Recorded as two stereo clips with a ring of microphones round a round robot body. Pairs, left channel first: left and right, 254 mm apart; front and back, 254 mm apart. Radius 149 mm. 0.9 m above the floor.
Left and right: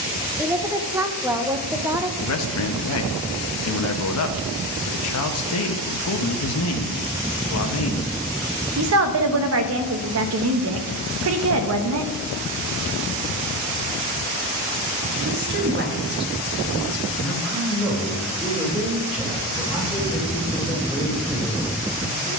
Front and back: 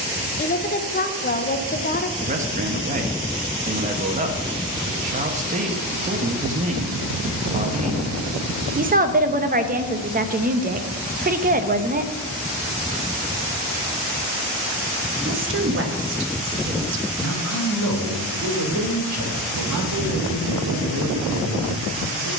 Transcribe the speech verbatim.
Elizabeth Blackwell was the daughter... Pedestrian again. He leveled up. Charles Steve called me his name. Arlene. You saw a bit of one of our dances this afternoon, Dick. Pretty good, wasn't it? Mister West. Now I know you're really jealous and not really looking for a real home.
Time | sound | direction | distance
0.4 | a woman speaking | 15° right | 0.8 m
2.2 | a man speaking | 115° left | 0.8 m
8.8 | a woman speaking | 120° right | 0.8 m
15.2 | a woman speaking | 140° right | 1.2 m
17.2 | a man speaking | 170° right | 3 m